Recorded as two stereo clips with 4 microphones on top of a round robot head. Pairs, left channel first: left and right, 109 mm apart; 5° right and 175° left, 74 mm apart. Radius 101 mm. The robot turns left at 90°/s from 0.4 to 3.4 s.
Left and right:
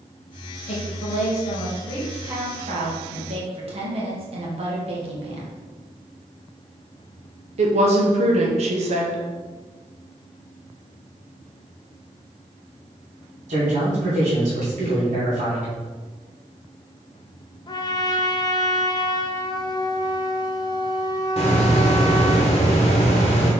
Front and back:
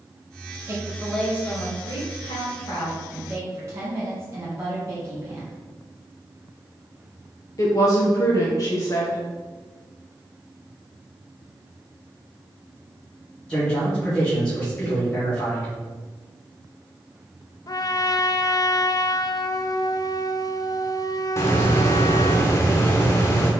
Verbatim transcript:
Take the fillets from a pre-packed trout and bake for ten minutes in a buttered baking pan. "It was imprudent," she said. Sir John's provisions were speedily verified.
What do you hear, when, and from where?
0.7 s a woman speaking: 125° left, 1.9 m; by 5.5 s 120° right, 1.9 m
7.6 s a woman speaking: 55° right, 1.1 m
13.5 s a man speaking: 80° right, 2.5 m
17.7 s a trumpet: 35° left, 0.5 m
21.4 s a hiss: 45° left, 1.1 m